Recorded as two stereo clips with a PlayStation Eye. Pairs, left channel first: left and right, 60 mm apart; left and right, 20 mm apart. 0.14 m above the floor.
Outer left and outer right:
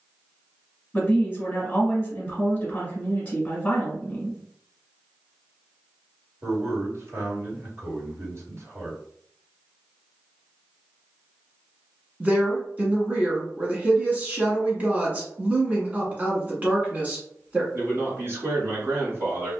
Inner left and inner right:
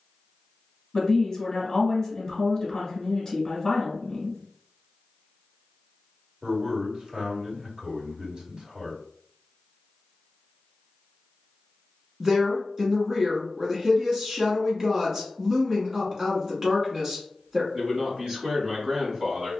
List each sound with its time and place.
0.9 s a woman speaking: 20° left (ahead or behind), 1.1 m
6.4 s a man speaking: 45° right (ahead or behind), 1.9 m
12.2 s a woman speaking: 25° right (ahead or behind), 1.1 m
17.7 s a man speaking: 45° right (ahead or behind), 1.5 m